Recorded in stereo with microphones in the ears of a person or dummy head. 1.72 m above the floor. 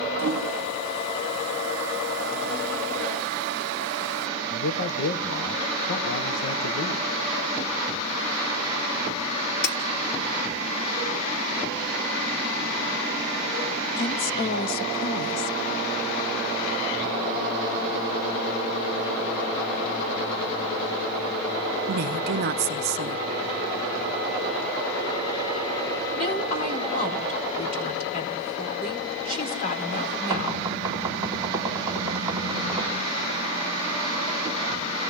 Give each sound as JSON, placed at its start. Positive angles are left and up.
{"t": 0.2, "sound": "a toilet flushing", "side_deg": -70, "distance_m": 1.3}
{"t": 4.5, "sound": "a man speaking", "side_deg": 65, "distance_m": 1.5}
{"t": 9.6, "sound": "breaking glass", "side_deg": 60, "distance_m": 2.0}
{"t": 14.0, "sound": "a woman speaking", "side_deg": 55, "distance_m": 0.7}
{"t": 21.9, "sound": "a woman speaking", "side_deg": -55, "distance_m": 0.7}
{"t": 26.1, "sound": "a woman speaking", "side_deg": 50, "distance_m": 4.5}
{"t": 30.3, "sound": "knocking", "side_deg": -25, "distance_m": 4.5}